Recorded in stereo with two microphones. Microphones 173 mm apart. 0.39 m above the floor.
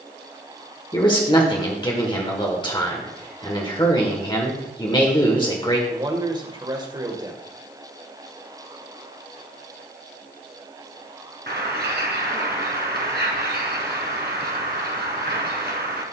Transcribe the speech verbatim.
You risk nothing in giving him a little time, and in hurrying him, you may lose a great wonders of terrestrial depth.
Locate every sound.
0.9 s a man speaking: 25° left (ahead or behind), 1.4 m
5.9 s a man speaking: 25° right (ahead or behind), 1.6 m
11.5 s a bird: 70° right (ahead or behind), 1.9 m